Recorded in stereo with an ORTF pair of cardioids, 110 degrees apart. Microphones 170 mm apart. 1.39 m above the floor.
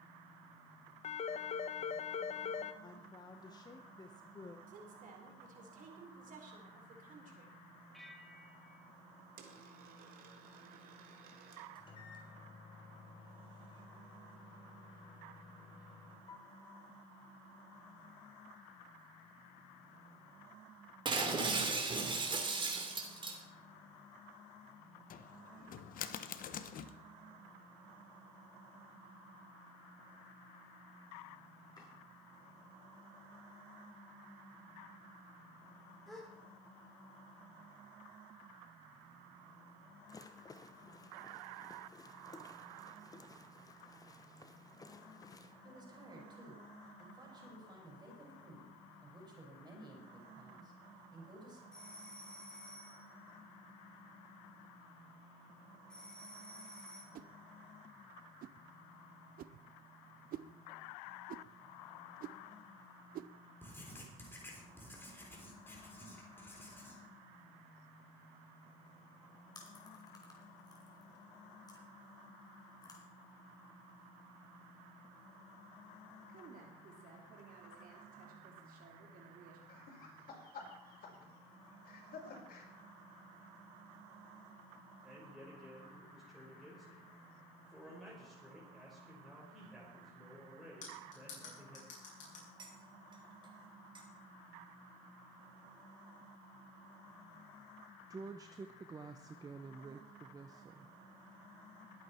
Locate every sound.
1.0 s a phone ringing: 45° left, 0.9 m
2.8 s a woman speaking: 25° left, 1.1 m
4.7 s a woman speaking: 50° right, 4 m
7.9 s a bell: straight ahead, 2 m
9.4 s a dropped coin: 65° right, 2 m
11.8 s a microwave: 30° left, 4 m
16.3 s a piano: 25° left, 1.3 m
21.1 s breaking glass: 30° right, 3 m
25.1 s a cupboard door: 55° left, 1.0 m
31.8 s chopping: 25° left, 7.5 m
36.1 s a gasp: straight ahead, 4.5 m
40.1 s a rattle: 20° left, 1.2 m
45.6 s a woman speaking: 25° right, 6 m
51.7 s a doorbell: 5° left, 3.5 m
57.1 s a whoosh: 60° right, 0.6 m
63.6 s writing: 10° left, 3.5 m
69.5 s chewing: 25° left, 4 m
76.3 s a woman speaking: 60° right, 2.5 m
79.7 s laughter: 60° left, 6 m
85.0 s a man speaking: straight ahead, 5 m
90.8 s cutlery clinking: 50° left, 7 m
92.6 s cutlery clinking: 30° right, 2.5 m
98.1 s a woman speaking: 25° right, 0.7 m